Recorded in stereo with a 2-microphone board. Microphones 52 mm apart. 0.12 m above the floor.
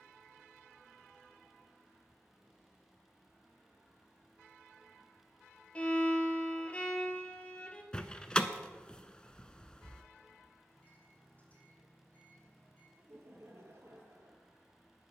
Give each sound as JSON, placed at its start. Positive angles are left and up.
{"t": 5.8, "sound": "a violin", "side_deg": 20, "distance_m": 1.5}
{"t": 7.9, "sound": "a door slam", "side_deg": 15, "distance_m": 0.8}
{"t": 10.7, "sound": "a microwave", "side_deg": 30, "distance_m": 4.5}
{"t": 13.0, "sound": "laughter", "side_deg": -60, "distance_m": 2.5}